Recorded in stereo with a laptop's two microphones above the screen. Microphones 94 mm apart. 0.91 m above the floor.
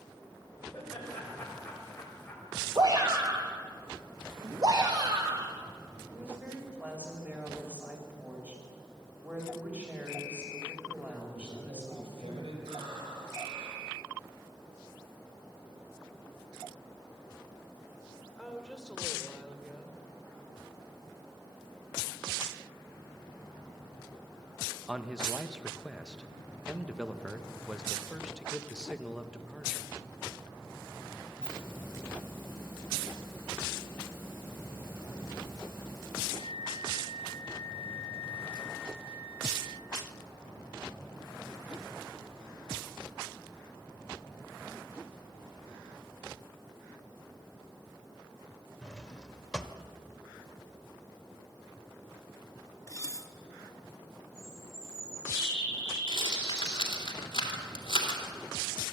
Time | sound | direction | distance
0.7 | laughter | 20° left (ahead or behind) | 5 m
2.8 | a shout | 45° right (ahead or behind) | 1.5 m
6.0 | a woman speaking | 20° right (ahead or behind) | 5.5 m
11.3 | a man speaking | 70° right (ahead or behind) | 5 m
12.6 | breathing | 70° right (ahead or behind) | 8.5 m
18.4 | a woman speaking | 5° left (ahead or behind) | 3 m
24.9 | a man speaking | 5° right (ahead or behind) | 1.1 m
31.4 | a hiss | 30° left (ahead or behind) | 6.5 m
36.3 | a flute | 80° right | 3.5 m
48.8 | a drawer | 10° left (ahead or behind) | 1.3 m
52.9 | dishes clattering | 35° left (ahead or behind) | 1.2 m
54.4 | a bird | 30° right (ahead or behind) | 9.5 m
56.1 | a rattle | 60° left (ahead or behind) | 2.5 m